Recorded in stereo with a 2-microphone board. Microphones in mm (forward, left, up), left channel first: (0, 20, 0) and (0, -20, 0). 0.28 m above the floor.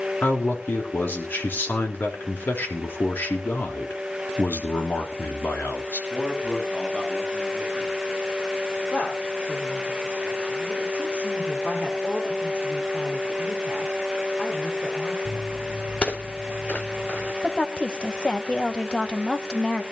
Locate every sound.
0.2 s a man speaking: 65° left (ahead or behind), 3.5 m
6.1 s a man speaking: 25° left (ahead or behind), 9.5 m
8.9 s a woman speaking: 45° left (ahead or behind), 6.5 m
15.2 s footsteps: 5° left (ahead or behind), 0.8 m; by 17.3 s 45° left (ahead or behind), 1.8 m
17.4 s a woman speaking: 25° left (ahead or behind), 1.5 m